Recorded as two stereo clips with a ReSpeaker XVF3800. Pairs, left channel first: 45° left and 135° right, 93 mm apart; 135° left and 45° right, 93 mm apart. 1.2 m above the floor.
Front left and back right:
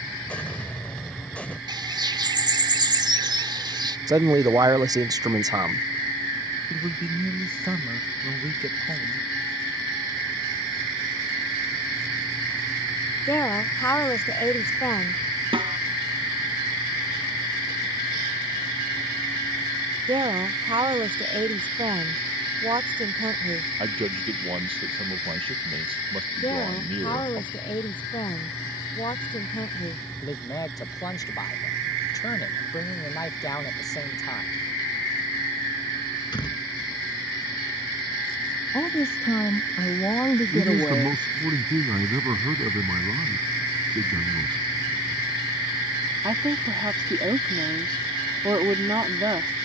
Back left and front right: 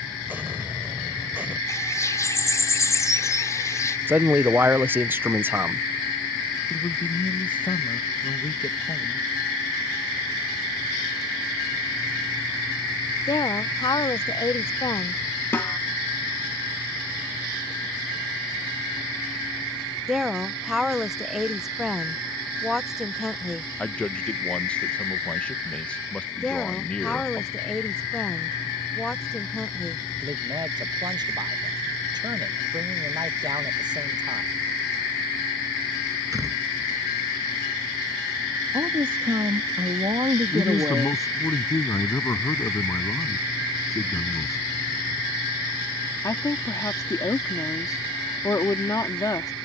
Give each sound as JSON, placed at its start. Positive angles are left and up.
{"t": 0.3, "sound": "an explosion", "azimuth_deg": -10}
{"t": 1.7, "sound": "a bird", "azimuth_deg": -170}
{"t": 4.1, "sound": "a man speaking", "azimuth_deg": -105}
{"t": 6.7, "sound": "a man speaking", "azimuth_deg": 160}
{"t": 13.3, "sound": "a woman speaking", "azimuth_deg": 105}
{"t": 15.5, "sound": "a snare drum", "azimuth_deg": -160}
{"t": 20.1, "sound": "a woman speaking", "azimuth_deg": -130}
{"t": 23.8, "sound": "a man speaking", "azimuth_deg": -150}
{"t": 26.4, "sound": "a woman speaking", "azimuth_deg": 50}
{"t": 30.2, "sound": "a man speaking", "azimuth_deg": -5}
{"t": 36.3, "sound": "a door slam", "azimuth_deg": 5}
{"t": 38.7, "sound": "a woman speaking", "azimuth_deg": -15}
{"t": 40.5, "sound": "a man speaking", "azimuth_deg": -175}
{"t": 46.2, "sound": "a woman speaking", "azimuth_deg": -175}